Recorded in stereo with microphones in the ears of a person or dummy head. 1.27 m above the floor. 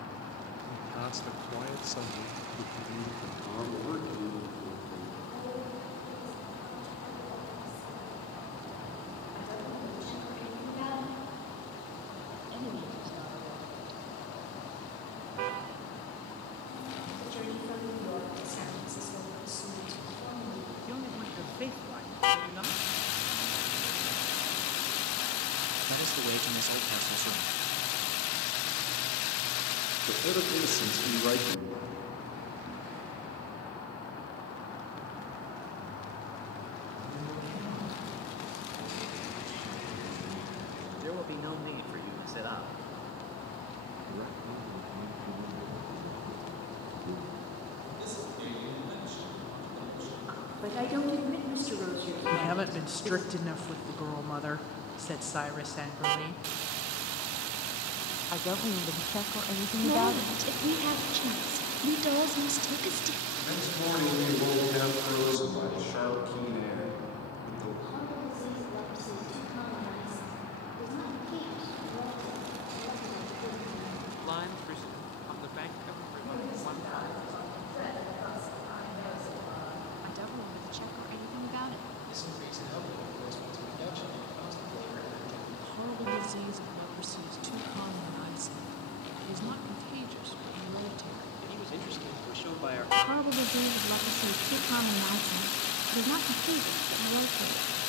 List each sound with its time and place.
0.7 s a man speaking: 60° left (ahead or behind), 0.8 m
3.2 s a man speaking: 20° left (ahead or behind), 3.5 m
5.2 s a woman speaking: 60° left (ahead or behind), 6.5 m
9.3 s a woman speaking: 45° left (ahead or behind), 4.5 m
12.4 s a woman speaking: 25° right (ahead or behind), 2.5 m
17.2 s a woman speaking: 50° left (ahead or behind), 7 m
20.8 s a man speaking: 10° right (ahead or behind), 2.5 m
25.9 s a man speaking: 85° right, 0.6 m
30.1 s a man speaking: 85° left, 2.5 m
37.0 s a man speaking: 85° right, 10 m
41.0 s a man speaking: 15° right (ahead or behind), 2 m
44.1 s a man speaking: 65° right (ahead or behind), 1.5 m
48.0 s a man speaking: 70° right (ahead or behind), 6 m
50.3 s a woman speaking: 10° right (ahead or behind), 2.5 m
52.3 s a woman speaking: centre (ahead or behind), 1.1 m
58.3 s a woman speaking: 10° left (ahead or behind), 0.5 m
59.8 s a woman speaking: 45° right (ahead or behind), 0.9 m
63.4 s a man speaking: 75° left (ahead or behind), 6 m
67.8 s a woman speaking: 50° left (ahead or behind), 3.5 m
74.2 s a woman speaking: 55° left (ahead or behind), 1.3 m
76.2 s a woman speaking: 85° left, 7 m
80.0 s a woman speaking: 75° right (ahead or behind), 1.0 m
82.1 s a man speaking: 65° left (ahead or behind), 6 m
85.6 s a woman speaking: 70° right (ahead or behind), 1.8 m
91.4 s a man speaking: 70° left (ahead or behind), 2.5 m
93.0 s a woman speaking: 85° right, 0.7 m